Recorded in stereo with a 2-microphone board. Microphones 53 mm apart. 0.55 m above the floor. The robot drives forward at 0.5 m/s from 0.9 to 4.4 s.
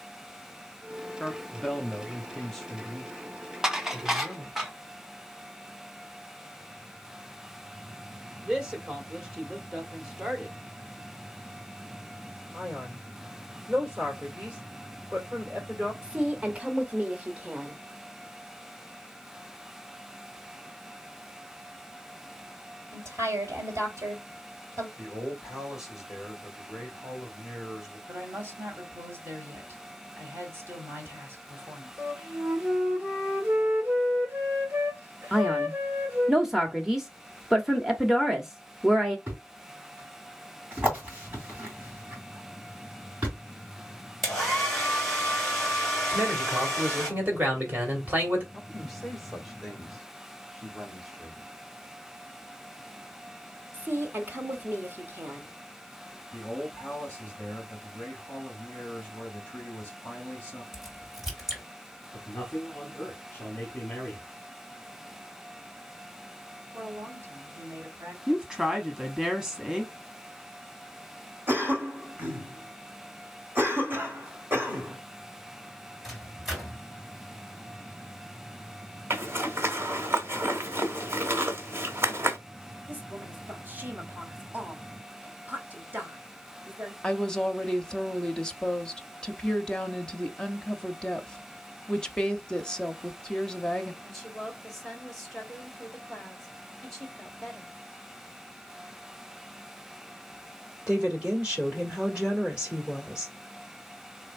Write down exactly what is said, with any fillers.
Dark Bell note in page three. I didn't know. This accomplished, he looked up and started. Ion. No, Socrates, but from Epidox. See, and come with me if you can. I'm tired, and the doctor... Um, the old palace is there, but the great hall of mirrors... But I must not repose there yet. I had still my task before me. Ion. No, Socrates, but from Epidaurus, where I... Merodikov was looking at the ground again and playing with... How can you say such things? She remonstrated. See, and come with me if you can. The old palace is there, but the great hall of mirrors where the tree was finally sunk. But nothing on earth shall make me marry. For a long time, he made a practice. You've tried it, I dare say. I was already thoroughly disposed to peer down into the uncovered depth, which bathed itself with tears of agony. When she woke, the sun was struggling through the clouds, and she felt better. David again showed him how generous he was.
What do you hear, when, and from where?
1.2 s a man speaking: 10° left (ahead or behind), 0.9 m; by 4.6 s 5° left (ahead or behind), 1.5 m
3.6 s dishes clattering: 5° right (ahead or behind), 0.7 m
8.4 s a man speaking: 10° right (ahead or behind), 1.3 m
12.5 s a man speaking: 25° right (ahead or behind), 2 m
16.0 s a woman speaking: 15° right (ahead or behind), 1.0 m
22.9 s a woman speaking: 60° right (ahead or behind), 2.5 m
25.0 s a man speaking: 5° right (ahead or behind), 2.5 m
28.1 s a woman speaking: 40° right (ahead or behind), 2 m
32.0 s a flute: 35° right (ahead or behind), 1.1 m
35.3 s a man speaking: 5° right (ahead or behind), 0.8 m
39.3 s a thud: 25° right (ahead or behind), 2.5 m
44.2 s a hair dryer: 10° left (ahead or behind), 2.5 m
46.1 s a man speaking: 30° right (ahead or behind), 2 m
48.5 s a man speaking: centre (ahead or behind), 2.5 m
53.7 s a woman speaking: 35° right (ahead or behind), 1.0 m
56.3 s a man speaking: 25° left (ahead or behind), 2.5 m
60.7 s a crack: 5° right (ahead or behind), 3.5 m
62.1 s a man speaking: 30° left (ahead or behind), 1.4 m
66.7 s a woman speaking: 40° right (ahead or behind), 2.5 m
68.3 s a woman speaking: 10° right (ahead or behind), 1.2 m
71.5 s a cough: 35° right (ahead or behind), 1.9 m
76.0 s a microwave: 5° right (ahead or behind), 3 m
79.1 s a zipper: 45° right (ahead or behind), 1.0 m
82.9 s a woman speaking: 30° right (ahead or behind), 1.3 m
87.0 s a woman speaking: 15° left (ahead or behind), 0.7 m
94.0 s a woman speaking: 5° left (ahead or behind), 2.0 m
100.9 s a woman speaking: 15° right (ahead or behind), 1.8 m